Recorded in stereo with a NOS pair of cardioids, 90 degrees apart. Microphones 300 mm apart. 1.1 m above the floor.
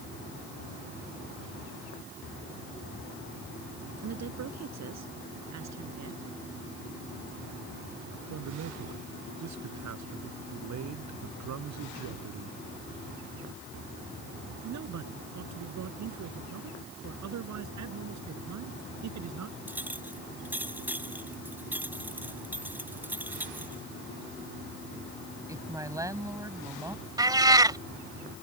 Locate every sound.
4.0 s a woman speaking: 60° right; by 6.2 s 65° right
8.3 s a man speaking: 70° right
14.6 s a man speaking: 70° right
19.7 s a clink: 5° right
25.5 s a woman speaking: 10° right
27.2 s a cat meowing: 15° right